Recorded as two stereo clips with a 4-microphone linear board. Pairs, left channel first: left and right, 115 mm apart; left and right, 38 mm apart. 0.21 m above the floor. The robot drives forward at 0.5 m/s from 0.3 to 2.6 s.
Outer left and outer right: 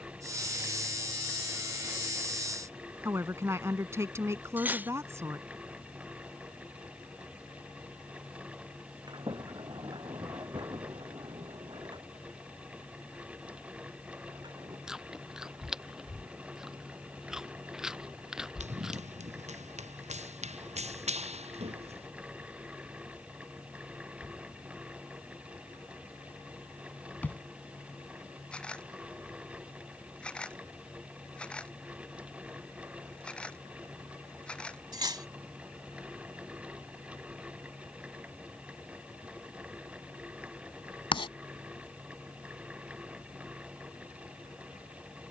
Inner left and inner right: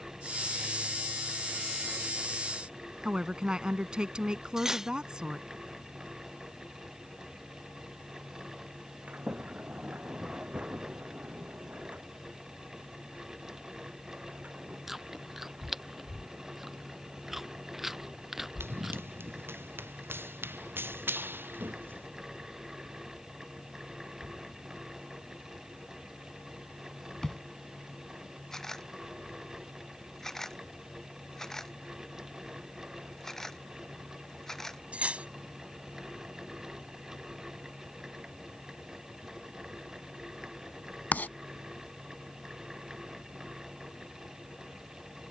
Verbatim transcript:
However, can I undertake to make clothes of that sort?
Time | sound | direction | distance
3.0 | a woman speaking | 25° right (ahead or behind) | ?
4.6 | cutlery clinking | 15° right (ahead or behind) | ?
9.1 | a sliding door | 40° right (ahead or behind) | ?
14.9 | chewing | 5° right (ahead or behind) | ?
18.6 | running footsteps | 90° right | ?
24.2 | a thud | 15° left (ahead or behind) | ?
28.5 | a camera shutter | 10° left (ahead or behind) | ?
34.9 | cutlery clinking | 35° right (ahead or behind) | ?
41.1 | writing | 50° left (ahead or behind) | ?